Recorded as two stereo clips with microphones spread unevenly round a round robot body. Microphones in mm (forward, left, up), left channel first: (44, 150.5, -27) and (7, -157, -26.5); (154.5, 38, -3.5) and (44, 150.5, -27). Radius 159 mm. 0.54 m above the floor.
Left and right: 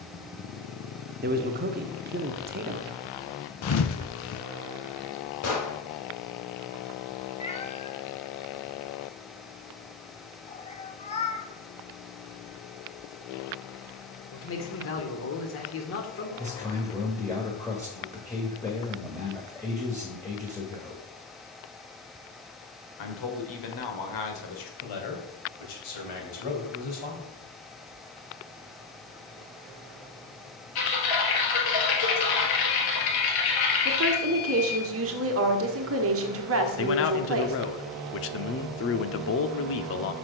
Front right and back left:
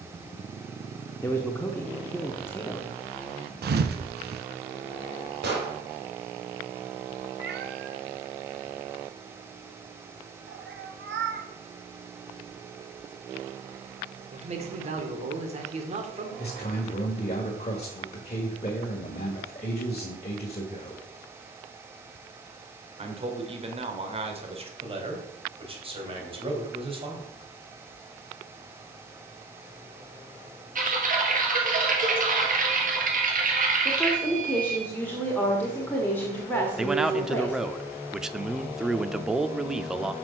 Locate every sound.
1.2 s a man speaking: 130° right, 0.7 m
3.6 s a thud: 120° left, 1.0 m
5.4 s an explosion: 130° left, 4.5 m
7.4 s a cat meowing: 155° left, 0.8 m
14.3 s a man speaking: 120° left, 1.7 m
16.4 s a man speaking: 5° left, 1.6 m
23.0 s a man speaking: 95° left, 1.9 m
24.8 s a man speaking: 85° left, 3 m
30.8 s typing on a keyboard: 100° left, 3 m
33.9 s a woman speaking: 135° right, 1.2 m
36.8 s a man speaking: 60° left, 0.8 m